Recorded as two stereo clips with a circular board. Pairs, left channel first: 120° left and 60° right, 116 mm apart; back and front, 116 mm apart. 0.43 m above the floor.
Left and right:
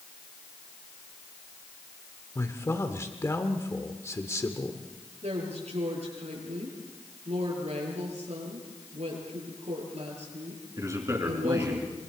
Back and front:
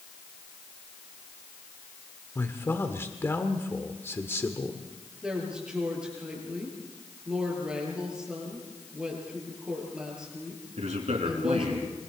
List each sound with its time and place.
2.4 s a man speaking: 145° left, 1.4 m
5.2 s a woman speaking: 85° right, 7.5 m
10.8 s a man speaking: 5° left, 5.5 m